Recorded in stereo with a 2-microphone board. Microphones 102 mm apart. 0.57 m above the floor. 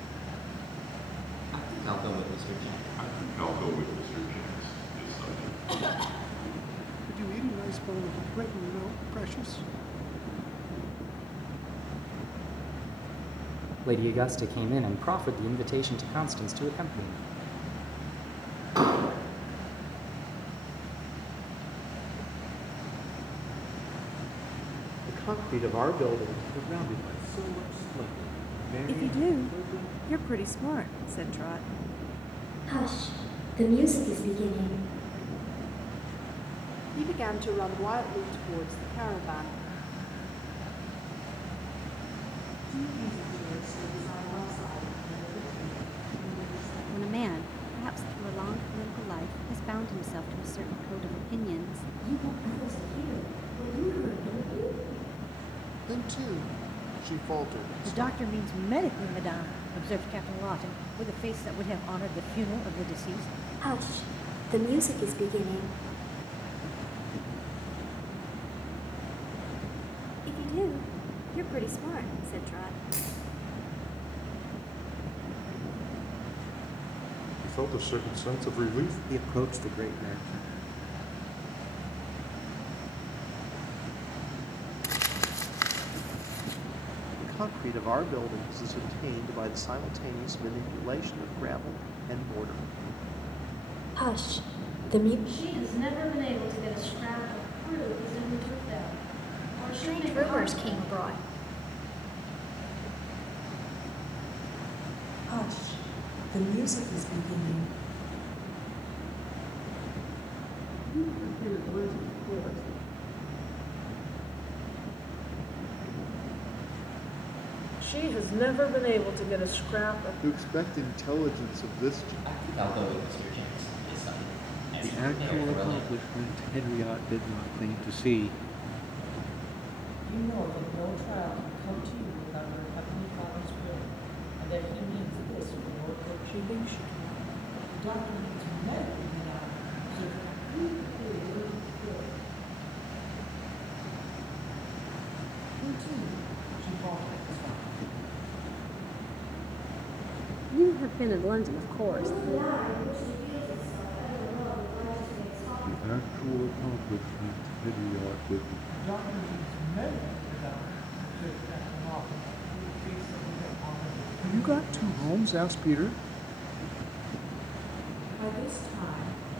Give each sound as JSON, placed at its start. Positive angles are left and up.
{"t": 1.5, "sound": "a man speaking", "side_deg": -50, "distance_m": 4.5}
{"t": 3.0, "sound": "a man speaking", "side_deg": 15, "distance_m": 6.0}
{"t": 5.7, "sound": "a cough", "side_deg": 65, "distance_m": 2.5}
{"t": 7.1, "sound": "a man speaking", "side_deg": 5, "distance_m": 1.4}
{"t": 13.8, "sound": "a man speaking", "side_deg": -40, "distance_m": 1.1}
{"t": 18.8, "sound": "an explosion", "side_deg": -40, "distance_m": 1.9}
{"t": 25.1, "sound": "a man speaking", "side_deg": -10, "distance_m": 1.5}
{"t": 26.5, "sound": "a man speaking", "side_deg": -20, "distance_m": 1.7}
{"t": 28.9, "sound": "a woman speaking", "side_deg": 20, "distance_m": 0.6}
{"t": 32.7, "sound": "a woman speaking", "side_deg": 5, "distance_m": 8.5}
{"t": 37.0, "sound": "a woman speaking", "side_deg": 15, "distance_m": 1.8}
{"t": 42.7, "sound": "a woman speaking", "side_deg": 5, "distance_m": 8.0}
{"t": 46.9, "sound": "a woman speaking", "side_deg": 5, "distance_m": 0.7}
{"t": 52.0, "sound": "a woman speaking", "side_deg": 0, "distance_m": 8.5}
{"t": 55.9, "sound": "a man speaking", "side_deg": -45, "distance_m": 1.4}
{"t": 57.9, "sound": "a woman speaking", "side_deg": 5, "distance_m": 0.7}
{"t": 63.6, "sound": "a woman speaking", "side_deg": -25, "distance_m": 1.5}
{"t": 70.3, "sound": "a woman speaking", "side_deg": 20, "distance_m": 1.5}
{"t": 72.9, "sound": "a dropped coin", "side_deg": -10, "distance_m": 9.0}
{"t": 77.4, "sound": "a man speaking", "side_deg": 40, "distance_m": 1.8}
{"t": 79.1, "sound": "a man speaking", "side_deg": -25, "distance_m": 1.2}
{"t": 84.8, "sound": "crumpling", "side_deg": 30, "distance_m": 1.1}
{"t": 87.2, "sound": "a man speaking", "side_deg": -30, "distance_m": 0.9}
{"t": 94.0, "sound": "a woman speaking", "side_deg": 50, "distance_m": 1.7}
{"t": 95.3, "sound": "a woman speaking", "side_deg": -10, "distance_m": 6.0}
{"t": 99.8, "sound": "a woman speaking", "side_deg": 0, "distance_m": 3.0}
{"t": 105.3, "sound": "a woman speaking", "side_deg": 30, "distance_m": 3.5}
{"t": 110.9, "sound": "a woman speaking", "side_deg": 30, "distance_m": 7.5}
{"t": 117.8, "sound": "a woman speaking", "side_deg": 20, "distance_m": 1.9}
{"t": 120.2, "sound": "a man speaking", "side_deg": 35, "distance_m": 1.0}
{"t": 122.2, "sound": "a man speaking", "side_deg": -65, "distance_m": 4.0}
{"t": 124.8, "sound": "a man speaking", "side_deg": 10, "distance_m": 0.9}
{"t": 130.1, "sound": "a woman speaking", "side_deg": 60, "distance_m": 3.5}
{"t": 136.2, "sound": "a woman speaking", "side_deg": 20, "distance_m": 2.0}
{"t": 137.7, "sound": "a woman speaking", "side_deg": -60, "distance_m": 5.5}
{"t": 140.5, "sound": "a woman speaking", "side_deg": -70, "distance_m": 6.0}
{"t": 145.6, "sound": "a man speaking", "side_deg": -70, "distance_m": 3.0}
{"t": 150.5, "sound": "a woman speaking", "side_deg": -25, "distance_m": 0.6}
{"t": 151.9, "sound": "a woman speaking", "side_deg": -75, "distance_m": 6.5}
{"t": 155.7, "sound": "a man speaking", "side_deg": 35, "distance_m": 0.7}
{"t": 158.7, "sound": "a woman speaking", "side_deg": 10, "distance_m": 3.0}
{"t": 164.2, "sound": "a man speaking", "side_deg": -25, "distance_m": 0.7}
{"t": 168.2, "sound": "a woman speaking", "side_deg": -50, "distance_m": 5.5}